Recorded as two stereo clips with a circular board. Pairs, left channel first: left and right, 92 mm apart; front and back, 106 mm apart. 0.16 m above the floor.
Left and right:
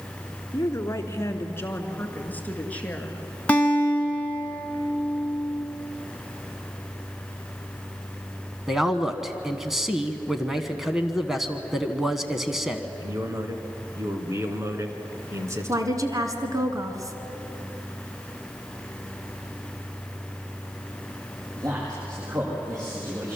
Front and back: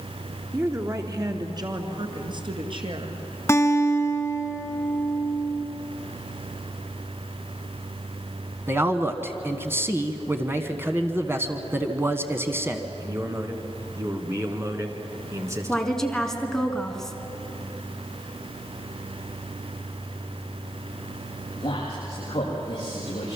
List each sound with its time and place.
0.5 s a woman speaking: 125° left, 2.0 m; by 3.2 s 165° left, 2.5 m
3.5 s a guitar: 30° left, 1.6 m
8.7 s a man speaking: 170° right, 1.3 m
13.0 s a man speaking: 130° right, 2.5 m
15.7 s a woman speaking: 85° right, 1.9 m
21.6 s a man speaking: 45° right, 8 m